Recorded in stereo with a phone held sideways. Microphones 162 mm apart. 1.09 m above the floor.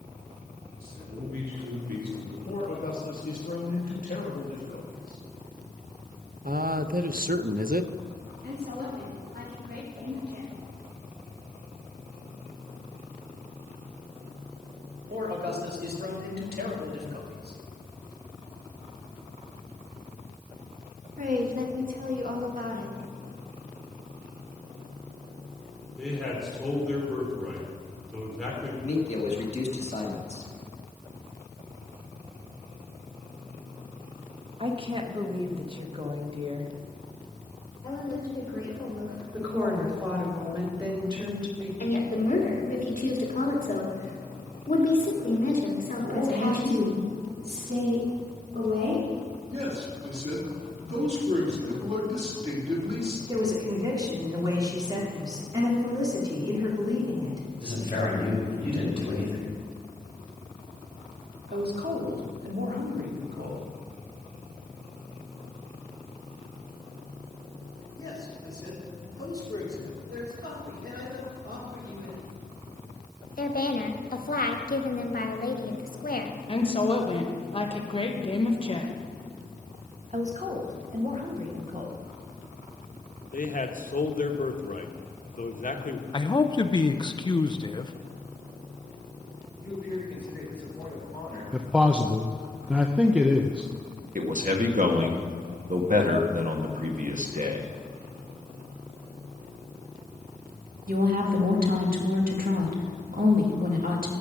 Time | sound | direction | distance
0.8 | a man speaking | 70° right (ahead or behind) | 3 m
2.5 | a man speaking | 60° left (ahead or behind) | 1.3 m
6.5 | a man speaking | 65° right (ahead or behind) | 0.6 m
8.4 | a woman speaking | 80° right | 2 m
15.1 | a man speaking | 80° right | 2.5 m
21.2 | a woman speaking | 60° right (ahead or behind) | 1.8 m
26.0 | a man speaking | 5° left (ahead or behind) | 3 m
28.8 | a man speaking | 45° left (ahead or behind) | 1.8 m
34.6 | a woman speaking | 35° right (ahead or behind) | 1.2 m
37.8 | a woman speaking | 25° left (ahead or behind) | 4.5 m
39.3 | a woman speaking | 30° right (ahead or behind) | 3 m
41.8 | a woman speaking | 55° left (ahead or behind) | 2.5 m
46.0 | a woman speaking | 70° right (ahead or behind) | 2.5 m
49.5 | a man speaking | 45° right (ahead or behind) | 3 m
53.3 | a woman speaking | 25° right (ahead or behind) | 2.5 m
57.6 | a man speaking | 30° left (ahead or behind) | 5 m
61.5 | a woman speaking | 80° right | 2 m
68.0 | a man speaking | 25° left (ahead or behind) | 3 m
70.1 | a man speaking | 80° right | 3.5 m
73.4 | a woman speaking | 65° left (ahead or behind) | 1.2 m
76.5 | a woman speaking | 35° left (ahead or behind) | 1.2 m
80.1 | a woman speaking | 50° right (ahead or behind) | 1.6 m
83.3 | a man speaking | 55° left (ahead or behind) | 1.0 m
86.1 | a man speaking | 30° left (ahead or behind) | 0.5 m
89.6 | a man speaking | 15° left (ahead or behind) | 4.5 m
91.5 | a man speaking | 5° right (ahead or behind) | 0.5 m
94.2 | a man speaking | 55° right (ahead or behind) | 1.3 m
100.9 | a woman speaking | 65° right (ahead or behind) | 1.8 m